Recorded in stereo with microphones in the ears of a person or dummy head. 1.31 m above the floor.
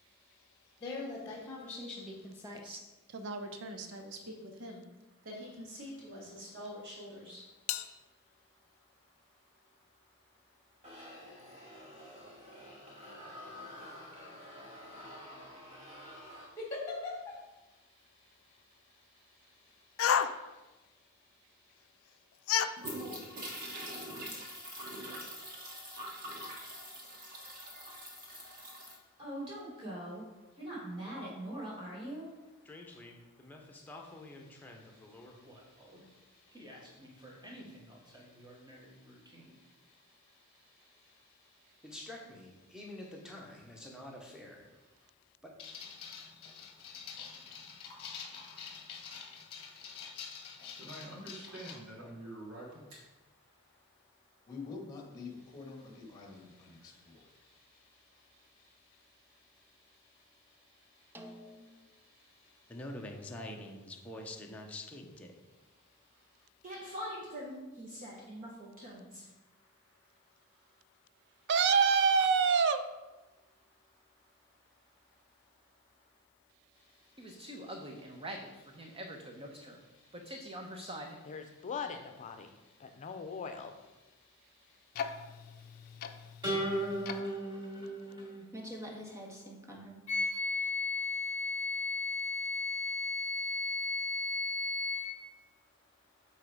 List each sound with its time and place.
0.8 s a woman speaking: 25° left (ahead or behind), 1.6 m; by 7.5 s 55° right (ahead or behind), 3 m
7.7 s a bell: 35° left (ahead or behind), 0.6 m
10.8 s a zipper: 35° right (ahead or behind), 1.2 m
16.6 s a giggle: 15° left (ahead or behind), 2.5 m
20.0 s a shout: 70° left (ahead or behind), 0.5 m
22.8 s a toilet flushing: 50° right (ahead or behind), 1.3 m
29.2 s a woman speaking: 30° right (ahead or behind), 3.5 m
32.6 s a man speaking: 10° left (ahead or behind), 1.0 m
35.4 s a man speaking: 20° right (ahead or behind), 1.4 m
41.8 s a man speaking: 5° right (ahead or behind), 1.1 m
45.6 s dripping: 30° left (ahead or behind), 1.6 m
50.8 s a man speaking: 85° right, 2.5 m
52.9 s a finger snap: 85° right, 2.5 m
54.5 s a man speaking: 20° left (ahead or behind), 1.9 m
61.1 s a snare drum: 10° right (ahead or behind), 0.6 m
62.7 s a man speaking: 10° left (ahead or behind), 1.0 m
66.6 s a woman speaking: 40° right (ahead or behind), 1.2 m
71.5 s a scream: 60° right (ahead or behind), 0.5 m
77.2 s a man speaking: 30° right (ahead or behind), 0.9 m
81.2 s a woman speaking: 35° left (ahead or behind), 0.6 m
85.0 s ticking: 50° left (ahead or behind), 0.7 m
86.4 s a guitar: 20° right (ahead or behind), 2.5 m
88.5 s a woman speaking: 15° right (ahead or behind), 1.6 m
90.1 s a flute: 10° left (ahead or behind), 4 m